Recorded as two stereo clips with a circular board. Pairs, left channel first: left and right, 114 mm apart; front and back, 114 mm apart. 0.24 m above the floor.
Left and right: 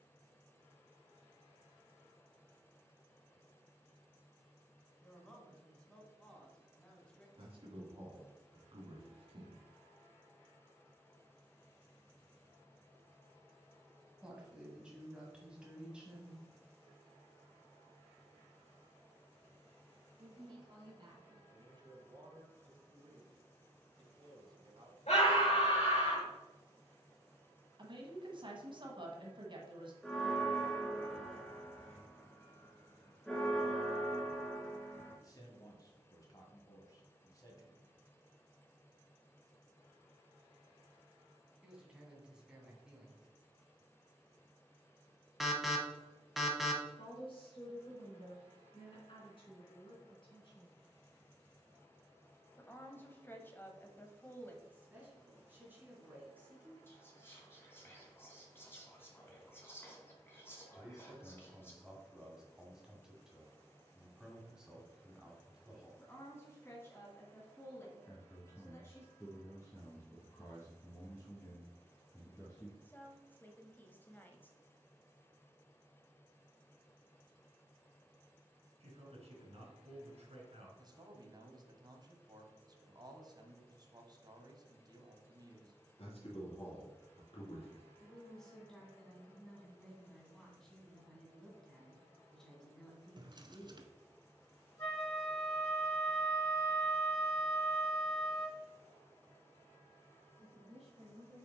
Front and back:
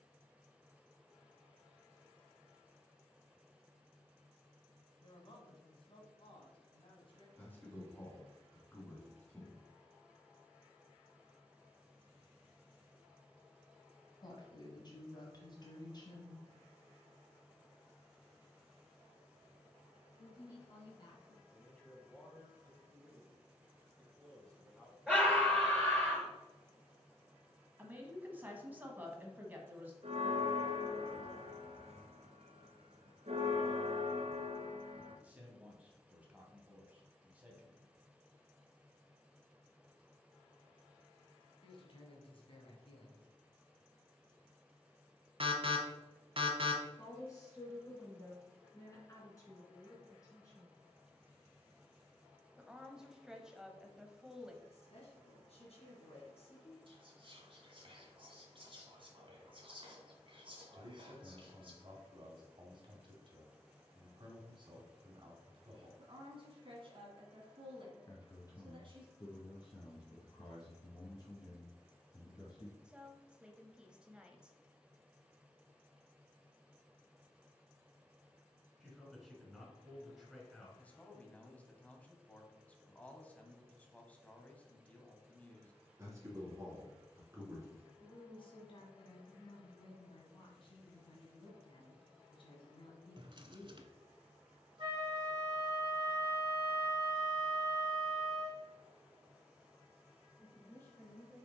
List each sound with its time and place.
5.0 s a man speaking: 10° left, 1.7 m
7.4 s a man speaking: 70° right, 3 m
14.2 s a woman speaking: 15° right, 1.5 m
20.2 s a woman speaking: 45° right, 3 m
21.5 s a man speaking: 75° right, 2.0 m
25.1 s a scream: 95° left, 3.5 m
27.8 s a woman speaking: 110° right, 1.5 m
30.0 s a bell: 175° left, 1.2 m
35.2 s a man speaking: 110° left, 1.7 m
41.6 s a man speaking: 10° right, 2 m
45.4 s an alarm: straight behind, 1.1 m
47.0 s a woman speaking: 55° left, 3 m
52.6 s a woman speaking: 105° left, 0.9 m
54.7 s a woman speaking: 15° right, 2.5 m
56.9 s whispering: 155° left, 2 m
60.7 s a man speaking: 170° right, 2 m
66.0 s a woman speaking: 155° left, 2 m
68.1 s a man speaking: 35° left, 1.3 m
72.8 s a woman speaking: 115° left, 0.9 m
78.8 s a man speaking: 85° right, 3 m
80.8 s a man speaking: 70° right, 1.2 m
86.0 s a man speaking: 120° left, 2.5 m
88.0 s a woman speaking: 5° left, 2 m
93.2 s a drawer: 140° right, 0.7 m
94.8 s a flute: 145° left, 3.5 m
100.4 s a woman speaking: 70° right, 3 m